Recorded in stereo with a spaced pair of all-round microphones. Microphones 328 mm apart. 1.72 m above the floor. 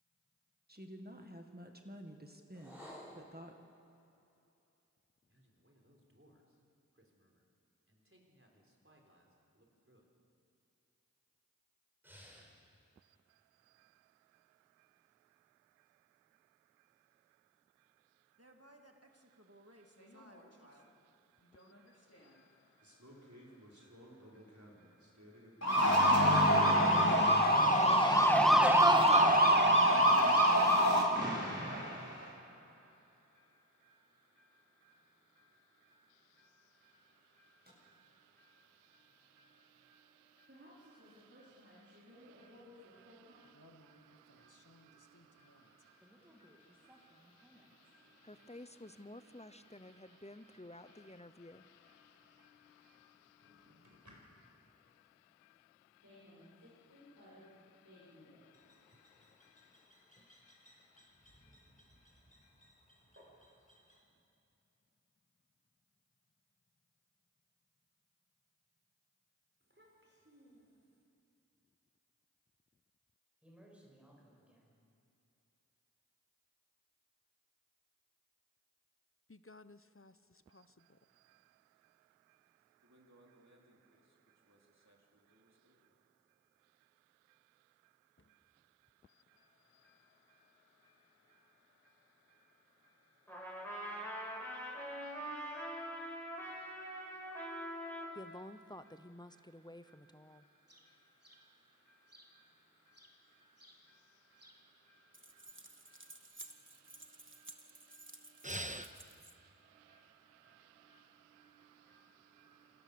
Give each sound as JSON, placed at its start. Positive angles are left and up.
{"t": 0.7, "sound": "a woman speaking", "side_deg": -30, "distance_m": 1.6}
{"t": 2.5, "sound": "a whoosh", "side_deg": -5, "distance_m": 8.0}
{"t": 5.3, "sound": "a man speaking", "side_deg": -40, "distance_m": 4.5}
{"t": 12.0, "sound": "breathing", "side_deg": -5, "distance_m": 5.0}
{"t": 18.4, "sound": "a woman speaking", "side_deg": -50, "distance_m": 1.6}
{"t": 19.9, "sound": "a woman speaking", "side_deg": 50, "distance_m": 4.0}
{"t": 22.8, "sound": "a man speaking", "side_deg": -65, "distance_m": 5.5}
{"t": 25.6, "sound": "a siren", "side_deg": 55, "distance_m": 4.0}
{"t": 31.1, "sound": "an explosion", "side_deg": -35, "distance_m": 4.5}
{"t": 37.6, "sound": "a microwave", "side_deg": -30, "distance_m": 8.0}
{"t": 40.5, "sound": "a woman speaking", "side_deg": -45, "distance_m": 4.5}
{"t": 43.4, "sound": "a man speaking", "side_deg": 75, "distance_m": 2.5}
{"t": 46.0, "sound": "a woman speaking", "side_deg": -5, "distance_m": 2.5}
{"t": 48.2, "sound": "a woman speaking", "side_deg": 20, "distance_m": 0.7}
{"t": 53.4, "sound": "a drawer", "side_deg": -70, "distance_m": 5.0}
{"t": 56.0, "sound": "a woman speaking", "side_deg": -70, "distance_m": 7.5}
{"t": 58.5, "sound": "a bird", "side_deg": 25, "distance_m": 4.5}
{"t": 63.2, "sound": "tapping", "side_deg": -40, "distance_m": 8.5}
{"t": 69.6, "sound": "a child speaking", "side_deg": -40, "distance_m": 4.0}
{"t": 73.4, "sound": "a man speaking", "side_deg": -5, "distance_m": 6.5}
{"t": 79.3, "sound": "a woman speaking", "side_deg": 45, "distance_m": 0.7}
{"t": 82.8, "sound": "a man speaking", "side_deg": -60, "distance_m": 3.5}
{"t": 88.2, "sound": "a cupboard door", "side_deg": 40, "distance_m": 1.2}
{"t": 93.3, "sound": "a trumpet", "side_deg": 5, "distance_m": 5.5}
{"t": 98.2, "sound": "a woman speaking", "side_deg": 15, "distance_m": 0.7}
{"t": 100.7, "sound": "a bird", "side_deg": -50, "distance_m": 2.5}
{"t": 105.1, "sound": "keys jangling", "side_deg": -40, "distance_m": 1.2}
{"t": 108.4, "sound": "breathing", "side_deg": -25, "distance_m": 0.9}